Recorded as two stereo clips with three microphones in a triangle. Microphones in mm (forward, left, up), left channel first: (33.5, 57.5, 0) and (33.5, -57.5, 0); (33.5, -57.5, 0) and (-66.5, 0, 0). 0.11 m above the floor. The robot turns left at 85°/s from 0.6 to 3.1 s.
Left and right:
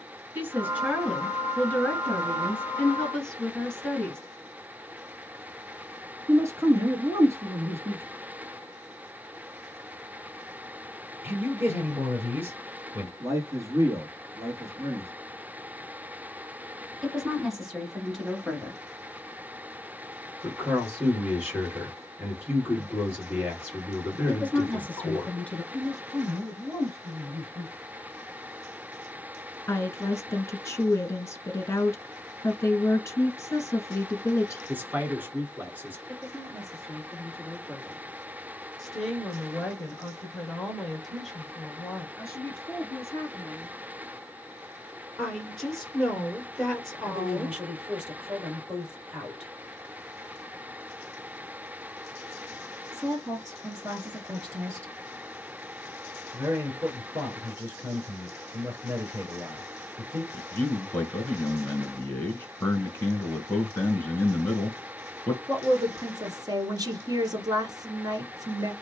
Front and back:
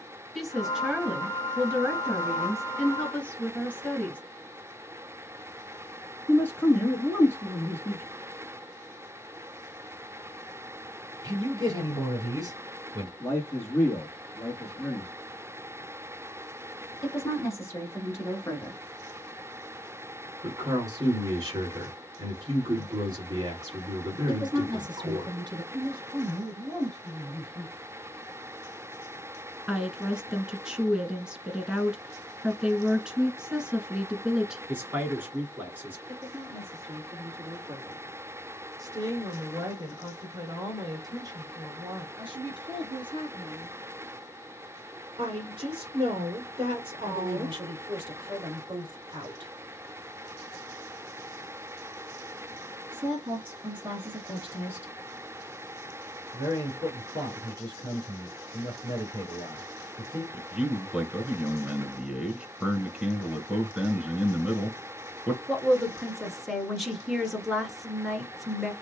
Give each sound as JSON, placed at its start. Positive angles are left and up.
{"t": 0.3, "sound": "a woman speaking", "azimuth_deg": -125, "distance_m": 1.4}
{"t": 6.3, "sound": "a man speaking", "azimuth_deg": -80, "distance_m": 1.3}
{"t": 11.2, "sound": "a man speaking", "azimuth_deg": -160, "distance_m": 2.5}
{"t": 13.2, "sound": "a man speaking", "azimuth_deg": -80, "distance_m": 1.2}
{"t": 17.0, "sound": "a woman speaking", "azimuth_deg": 0, "distance_m": 1.2}
{"t": 20.4, "sound": "a man speaking", "azimuth_deg": -165, "distance_m": 2.0}
{"t": 24.3, "sound": "a woman speaking", "azimuth_deg": 160, "distance_m": 1.3}
{"t": 25.7, "sound": "a man speaking", "azimuth_deg": -165, "distance_m": 2.5}
{"t": 29.7, "sound": "a woman speaking", "azimuth_deg": 75, "distance_m": 1.3}
{"t": 34.7, "sound": "a man speaking", "azimuth_deg": -150, "distance_m": 1.7}
{"t": 36.1, "sound": "a woman speaking", "azimuth_deg": -170, "distance_m": 2.0}
{"t": 38.8, "sound": "a woman speaking", "azimuth_deg": 180, "distance_m": 1.9}
{"t": 42.2, "sound": "a woman speaking", "azimuth_deg": 145, "distance_m": 2.0}
{"t": 45.2, "sound": "a woman speaking", "azimuth_deg": -175, "distance_m": 2.5}
{"t": 47.0, "sound": "a woman speaking", "azimuth_deg": -170, "distance_m": 2.5}
{"t": 52.9, "sound": "a woman speaking", "azimuth_deg": -150, "distance_m": 2.0}
{"t": 56.3, "sound": "a man speaking", "azimuth_deg": -160, "distance_m": 2.5}
{"t": 60.3, "sound": "a man speaking", "azimuth_deg": 85, "distance_m": 1.1}
{"t": 65.5, "sound": "a woman speaking", "azimuth_deg": -120, "distance_m": 1.4}